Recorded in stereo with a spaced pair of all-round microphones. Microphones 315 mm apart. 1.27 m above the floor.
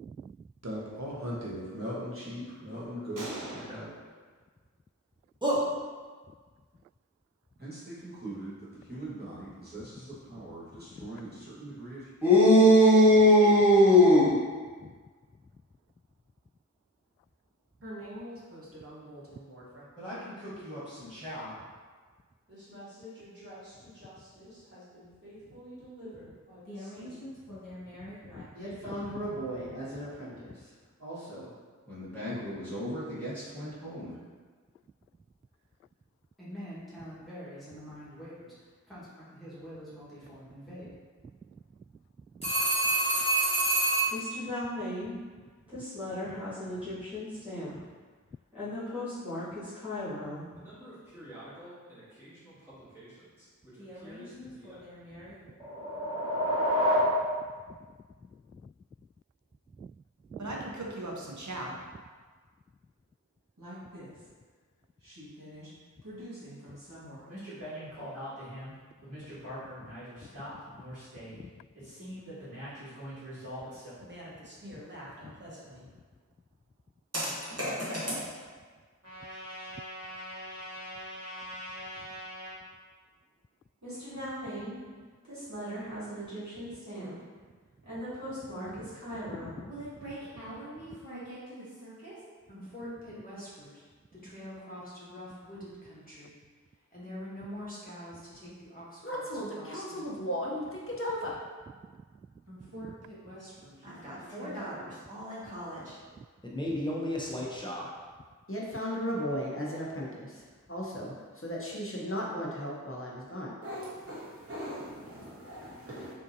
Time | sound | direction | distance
0.6 | a man speaking | 55° right (ahead or behind) | 0.6 m
3.2 | a gunshot | 80° right | 0.6 m
5.4 | a shout | 15° right (ahead or behind) | 0.5 m
7.6 | a man speaking | 30° right (ahead or behind) | 1.2 m
12.2 | a shout | 5° right (ahead or behind) | 1.2 m
17.8 | a woman speaking | 45° right (ahead or behind) | 0.7 m
20.0 | a man speaking | 5° left (ahead or behind) | 1.1 m
22.5 | a woman speaking | 35° right (ahead or behind) | 0.9 m
26.6 | a woman speaking | 85° left | 1.3 m
28.5 | a man speaking | 50° right (ahead or behind) | 1.7 m
31.9 | a man speaking | 5° left (ahead or behind) | 1.1 m
36.4 | a man speaking | centre (ahead or behind) | 1.3 m
42.4 | a phone ringing | 20° left (ahead or behind) | 1.1 m
44.1 | a woman speaking | 5° right (ahead or behind) | 1.7 m
50.5 | a man speaking | 5° right (ahead or behind) | 1.0 m
53.8 | a woman speaking | 5° right (ahead or behind) | 0.6 m
55.6 | a whoosh | 20° right (ahead or behind) | 1.3 m
60.4 | a man speaking | 65° right (ahead or behind) | 0.6 m
63.6 | a woman speaking | 85° right | 1.4 m
67.3 | a man speaking | 50° right (ahead or behind) | 1.6 m
74.0 | a man speaking | 35° right (ahead or behind) | 0.8 m
77.1 | typing on a keyboard | 50° right (ahead or behind) | 0.9 m
79.0 | a trumpet | 55° right (ahead or behind) | 1.1 m
83.8 | a woman speaking | 60° right (ahead or behind) | 1.7 m
89.7 | a woman speaking | 50° right (ahead or behind) | 0.7 m
92.5 | a woman speaking | 30° left (ahead or behind) | 0.9 m
99.0 | a woman speaking | 45° left (ahead or behind) | 0.6 m
102.5 | a woman speaking | 50° right (ahead or behind) | 1.1 m
103.8 | a woman speaking | 25° right (ahead or behind) | 1.4 m
106.4 | a man speaking | 15° left (ahead or behind) | 0.5 m
108.5 | a man speaking | 45° left (ahead or behind) | 0.6 m
113.6 | a cat meowing | 45° right (ahead or behind) | 0.7 m